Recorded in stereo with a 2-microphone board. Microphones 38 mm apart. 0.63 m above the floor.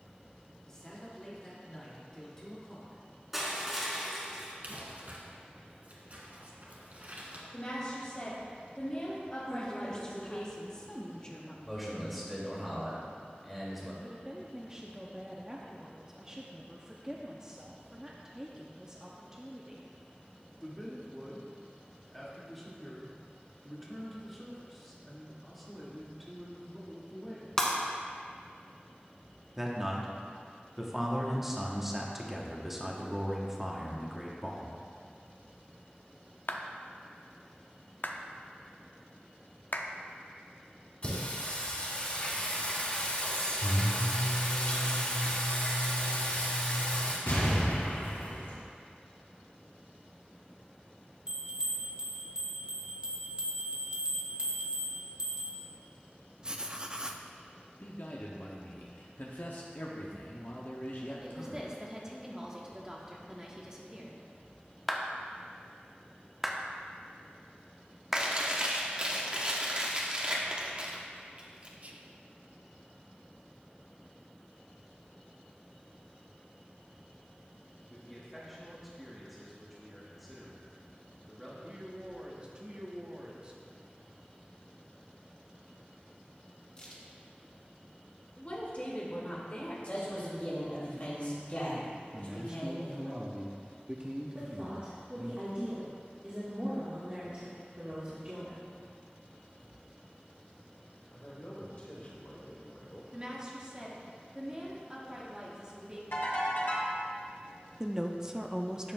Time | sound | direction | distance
0.7 | a man speaking | 15° left (ahead or behind) | 2.5 m
3.3 | crushing | 5° right (ahead or behind) | 1.8 m
4.6 | crumpling | 45° right (ahead or behind) | 1.4 m
7.5 | a woman speaking | 30° left (ahead or behind) | 1.8 m
9.4 | a woman speaking | 20° left (ahead or behind) | 1.0 m
11.7 | a man speaking | centre (ahead or behind) | 2.5 m
14.0 | a woman speaking | 20° right (ahead or behind) | 0.7 m
20.6 | a man speaking | centre (ahead or behind) | 1.9 m
27.6 | breaking glass | 20° left (ahead or behind) | 1.3 m
29.6 | a man speaking | 10° right (ahead or behind) | 1.1 m
36.5 | a clap | 55° left (ahead or behind) | 0.5 m
41.0 | singing | 35° left (ahead or behind) | 2.5 m
47.3 | an explosion | 80° left | 3 m
51.3 | a bell | 25° right (ahead or behind) | 1.5 m
56.4 | writing | 25° right (ahead or behind) | 0.5 m
57.8 | a man speaking | 50° left (ahead or behind) | 0.7 m
61.2 | a woman speaking | 15° right (ahead or behind) | 1.2 m
64.9 | a clap | 5° right (ahead or behind) | 0.7 m
68.1 | chewing | 30° right (ahead or behind) | 1.0 m
71.8 | whispering | 45° right (ahead or behind) | 0.7 m
77.9 | a man speaking | centre (ahead or behind) | 1.1 m
81.6 | a man speaking | 30° right (ahead or behind) | 1.1 m
86.8 | a crack | 30° left (ahead or behind) | 1.9 m
88.4 | a woman speaking | 35° left (ahead or behind) | 1.9 m
89.8 | a man speaking | 40° left (ahead or behind) | 3 m
92.1 | a man speaking | 25° right (ahead or behind) | 0.6 m
94.3 | a woman speaking | 35° right (ahead or behind) | 1.6 m
101.1 | a man speaking | 35° left (ahead or behind) | 3 m
103.1 | a woman speaking | 25° right (ahead or behind) | 1.6 m
106.1 | a ringtone | 80° left | 3 m
107.8 | a woman speaking | 20° right (ahead or behind) | 0.5 m